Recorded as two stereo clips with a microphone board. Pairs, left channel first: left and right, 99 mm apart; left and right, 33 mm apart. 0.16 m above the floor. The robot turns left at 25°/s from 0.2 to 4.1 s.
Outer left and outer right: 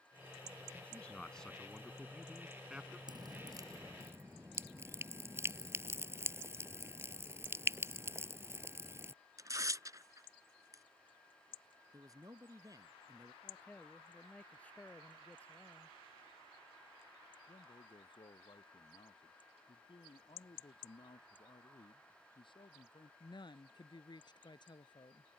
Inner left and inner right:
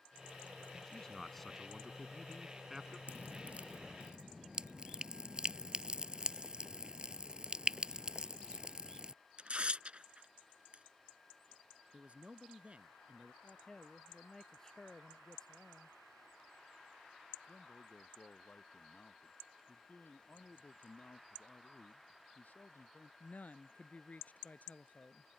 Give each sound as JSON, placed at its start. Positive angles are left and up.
{"t": 0.8, "sound": "a man speaking", "side_deg": 15}
{"t": 3.1, "sound": "dripping", "side_deg": -45}
{"t": 9.4, "sound": "tearing paper", "side_deg": -35}
{"t": 11.9, "sound": "a man speaking", "side_deg": -40}
{"t": 13.4, "sound": "a man speaking", "side_deg": 15}
{"t": 17.5, "sound": "a man speaking", "side_deg": 55}
{"t": 23.2, "sound": "a woman speaking", "side_deg": 50}